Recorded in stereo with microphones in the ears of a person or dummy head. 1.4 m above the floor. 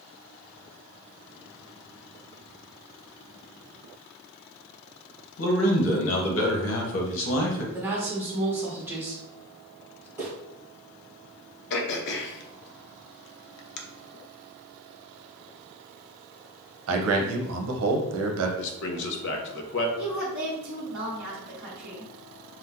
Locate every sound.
5.4 s a man speaking: 75° left (ahead or behind), 0.9 m
7.7 s a woman speaking: 15° right (ahead or behind), 1.1 m
10.2 s footsteps: 15° right (ahead or behind), 1.9 m
11.7 s throat clearing: 65° left (ahead or behind), 0.6 m
16.9 s a man speaking: 85° right, 0.7 m
18.6 s a man speaking: 70° left (ahead or behind), 0.7 m
20.0 s a woman speaking: 15° right (ahead or behind), 1.0 m